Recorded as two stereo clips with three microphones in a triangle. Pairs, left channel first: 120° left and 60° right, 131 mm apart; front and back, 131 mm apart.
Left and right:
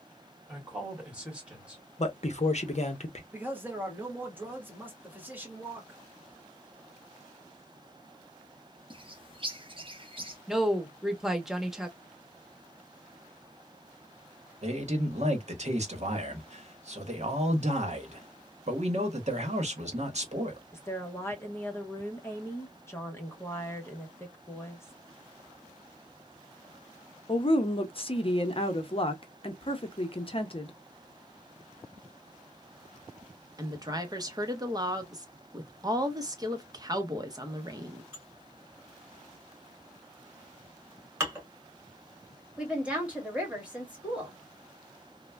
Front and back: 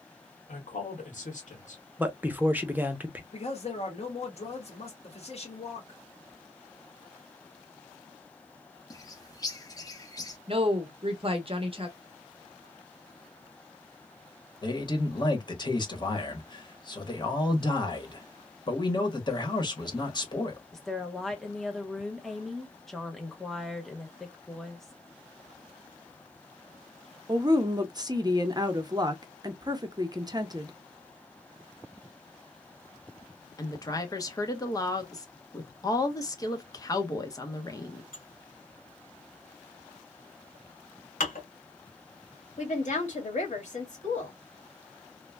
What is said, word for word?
I called assistance. But before she began to... Because there are no more drugs, must the physician walk? No, replied Johnny Chuck. They didn't like the taste of iron, so they all died. But we know that their house was not spoiled. Is there a light in the other room, Amy? John inquired in a thick voice. Orun looked seedy and out of luck, and perfectly contented. And the drivers herded the logs with all the skill of cowboys on the range. We've been down to the river since school.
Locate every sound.
0.5 s a woman speaking: 20° left, 1.5 m
2.0 s a man speaking: 105° left, 0.7 m
3.3 s a man speaking: 10° left, 1.3 m
8.9 s a bird: 45° right, 0.6 m
10.5 s a woman speaking: 145° right, 0.8 m
14.6 s a man speaking: 50° right, 0.9 m
20.7 s a woman speaking: 85° left, 0.7 m
27.3 s a woman speaking: 135° left, 0.6 m
33.6 s a woman speaking: 35° right, 0.7 m
38.1 s dishes clattering: 10° left, 1.8 m
42.6 s a woman speaking: 20° left, 1.7 m